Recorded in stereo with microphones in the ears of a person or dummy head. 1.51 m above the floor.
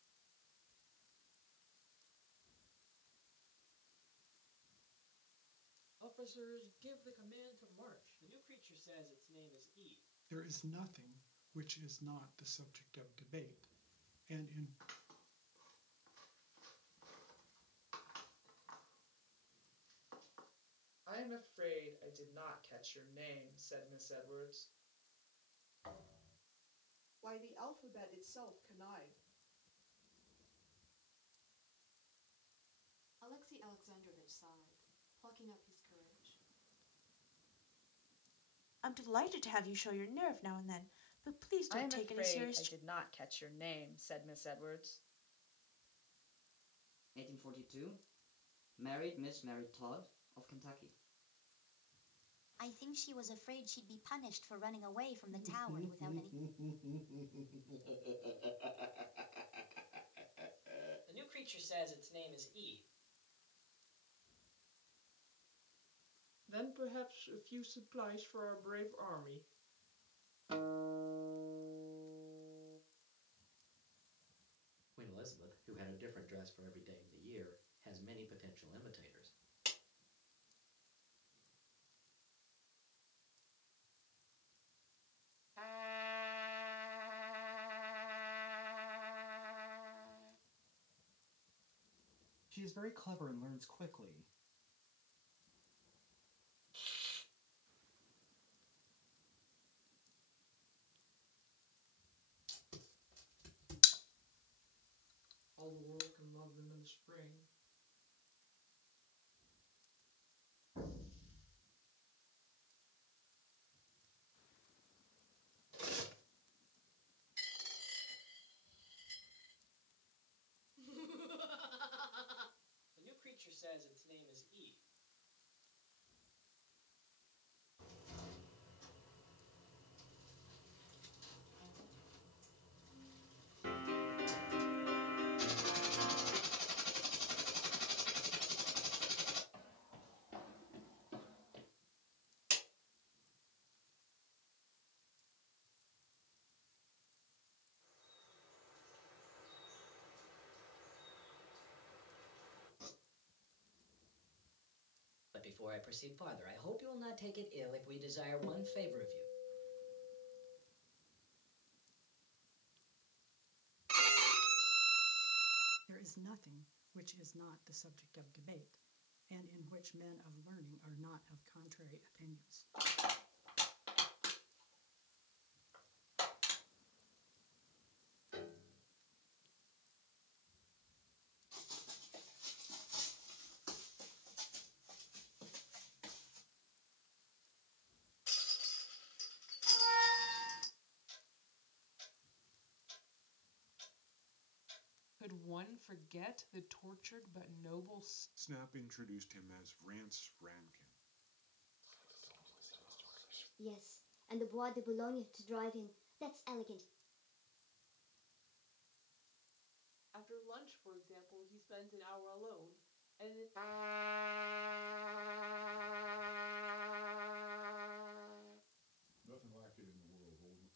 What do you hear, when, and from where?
6.0 s a man speaking: 70° right (ahead or behind), 1.2 m; by 8.2 s 60° right (ahead or behind), 2.5 m
8.2 s a man speaking: 40° right (ahead or behind), 4 m
10.3 s a man speaking: 60° right (ahead or behind), 1.0 m
14.8 s scissors: 60° right (ahead or behind), 1.2 m
21.1 s a woman speaking: 45° right (ahead or behind), 2.5 m
25.8 s a thud: 40° right (ahead or behind), 3.5 m
27.2 s a woman speaking: 50° right (ahead or behind), 3.5 m
33.2 s a woman speaking: 30° right (ahead or behind), 2.5 m
38.8 s a woman speaking: 70° left (ahead or behind), 0.7 m
41.7 s a woman speaking: 10° left (ahead or behind), 0.7 m
47.1 s a man speaking: centre (ahead or behind), 1.1 m
52.6 s a man speaking: 60° left (ahead or behind), 0.6 m
55.3 s laughter: 40° right (ahead or behind), 3.5 m
61.1 s a man speaking: 80° right, 2.5 m
66.5 s a woman speaking: 60° right (ahead or behind), 1.0 m
70.5 s a guitar: 25° right (ahead or behind), 0.6 m
75.0 s a man speaking: 65° right (ahead or behind), 1.1 m
79.7 s a clap: 25° right (ahead or behind), 1.0 m
85.6 s a trumpet: 15° right (ahead or behind), 0.8 m
92.5 s a man speaking: 15° right (ahead or behind), 0.8 m
96.7 s a hiss: 30° right (ahead or behind), 0.8 m
102.5 s tape being pulled: 65° right (ahead or behind), 2.5 m
103.8 s a pop: 60° left (ahead or behind), 0.7 m
105.6 s a woman speaking: 80° right, 1.8 m
110.8 s an explosion: 35° right (ahead or behind), 4 m
115.7 s cutlery clinking: 65° right (ahead or behind), 1.3 m
117.4 s a dropped coin: 60° right (ahead or behind), 3.5 m
120.8 s laughter: 65° right (ahead or behind), 1.7 m
123.0 s a man speaking: 55° right (ahead or behind), 2.5 m
127.8 s a cupboard door: 65° right (ahead or behind), 3.5 m
133.6 s a piano: 60° right (ahead or behind), 1.6 m
135.4 s typing on a keyboard: 30° right (ahead or behind), 2.0 m
139.5 s footsteps: 35° right (ahead or behind), 3 m; by 141.7 s 45° right (ahead or behind), 2.5 m
142.5 s a clap: 80° right, 2 m
147.8 s dripping: 55° right (ahead or behind), 4 m
152.8 s tearing paper: 35° right (ahead or behind), 2.5 m
155.3 s a man speaking: 70° right (ahead or behind), 2 m
158.4 s a guitar: 60° right (ahead or behind), 1.1 m
163.9 s a violin: 80° right, 0.6 m
165.9 s a man speaking: 60° right (ahead or behind), 0.6 m
172.7 s crushing: 25° right (ahead or behind), 2.5 m
178.3 s a piano: 55° right (ahead or behind), 1.6 m
181.5 s running footsteps: 45° right (ahead or behind), 2 m
188.3 s a rattle: 10° left (ahead or behind), 0.8 m
189.7 s a squeak: 45° right (ahead or behind), 1.2 m
191.1 s ticking: 35° right (ahead or behind), 2.5 m
195.2 s a woman speaking: 85° left, 0.8 m
198.4 s a man speaking: 60° right (ahead or behind), 0.7 m
201.8 s whispering: 10° right (ahead or behind), 0.7 m
203.6 s a woman speaking: centre (ahead or behind), 0.6 m
210.1 s a woman speaking: 75° right (ahead or behind), 2 m
213.6 s a trumpet: 15° right (ahead or behind), 0.8 m
219.2 s a man speaking: 35° right (ahead or behind), 2 m